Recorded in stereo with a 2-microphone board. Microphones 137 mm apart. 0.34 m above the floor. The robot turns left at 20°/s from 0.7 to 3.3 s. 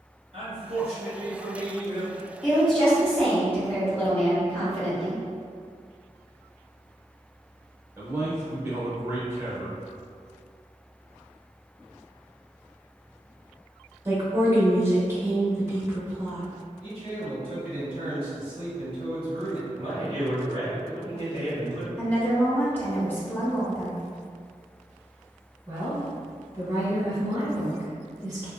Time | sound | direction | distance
0.3 | a man speaking | 115° right | 1.8 m
2.4 | a woman speaking | centre (ahead or behind) | 1.8 m
8.0 | a man speaking | 20° right (ahead or behind) | 0.9 m
14.1 | a woman speaking | 20° right (ahead or behind) | 0.9 m
16.8 | a man speaking | 40° right (ahead or behind) | 1.7 m
19.7 | a man speaking | 35° right (ahead or behind) | 1.5 m
22.0 | a woman speaking | 15° left (ahead or behind) | 0.8 m
25.7 | a woman speaking | 25° right (ahead or behind) | 1.2 m